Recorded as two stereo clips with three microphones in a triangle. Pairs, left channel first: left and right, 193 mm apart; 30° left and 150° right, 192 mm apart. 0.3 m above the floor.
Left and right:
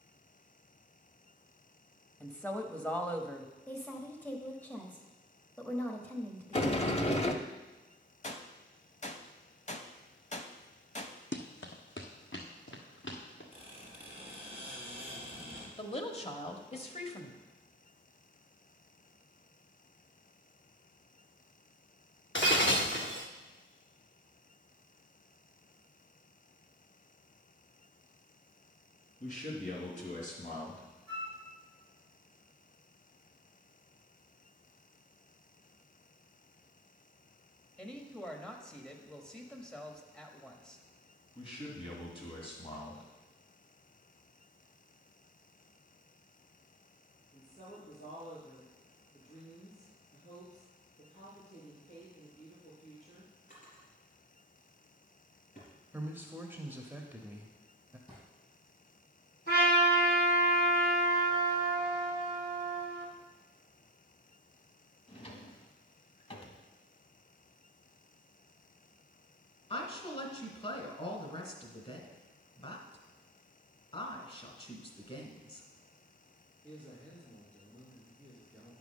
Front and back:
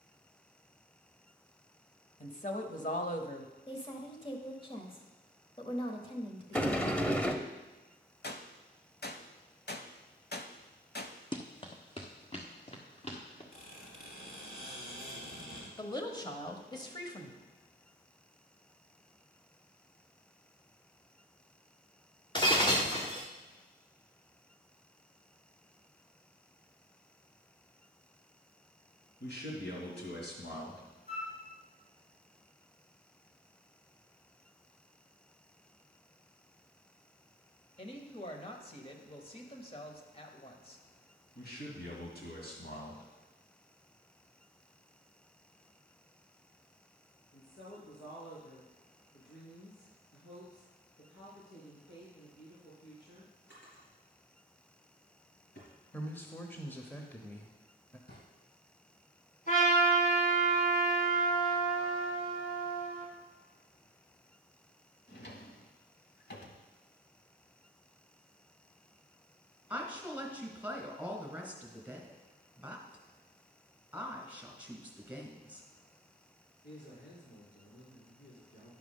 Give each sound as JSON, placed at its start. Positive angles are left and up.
{"t": 2.2, "sound": "a woman speaking", "azimuth_deg": 10, "distance_m": 1.1}
{"t": 3.7, "sound": "a woman speaking", "azimuth_deg": 20, "distance_m": 1.2}
{"t": 6.5, "sound": "a sliding door", "azimuth_deg": 105, "distance_m": 0.8}
{"t": 8.2, "sound": "a gunshot", "azimuth_deg": 45, "distance_m": 0.8}
{"t": 11.3, "sound": "running footsteps", "azimuth_deg": 95, "distance_m": 1.1}
{"t": 13.5, "sound": "a squeak", "azimuth_deg": -10, "distance_m": 3.0}
{"t": 15.8, "sound": "a woman speaking", "azimuth_deg": 80, "distance_m": 1.2}
{"t": 22.4, "sound": "breaking glass", "azimuth_deg": 95, "distance_m": 1.9}
{"t": 29.2, "sound": "a man speaking", "azimuth_deg": 45, "distance_m": 3.5}
{"t": 31.1, "sound": "a flute", "azimuth_deg": 80, "distance_m": 4.0}
{"t": 37.8, "sound": "a woman speaking", "azimuth_deg": 10, "distance_m": 1.3}
{"t": 41.4, "sound": "a man speaking", "azimuth_deg": 35, "distance_m": 2.5}
{"t": 47.3, "sound": "a woman speaking", "azimuth_deg": 40, "distance_m": 4.5}
{"t": 53.5, "sound": "a drawer", "azimuth_deg": 45, "distance_m": 3.5}
{"t": 55.9, "sound": "a man speaking", "azimuth_deg": -30, "distance_m": 1.1}
{"t": 58.1, "sound": "a drawer", "azimuth_deg": 0, "distance_m": 5.5}
{"t": 59.5, "sound": "a trumpet", "azimuth_deg": 70, "distance_m": 3.0}
{"t": 65.1, "sound": "a drawer", "azimuth_deg": 40, "distance_m": 1.2}
{"t": 69.7, "sound": "a woman speaking", "azimuth_deg": 130, "distance_m": 1.9}
{"t": 76.6, "sound": "a man speaking", "azimuth_deg": 5, "distance_m": 4.5}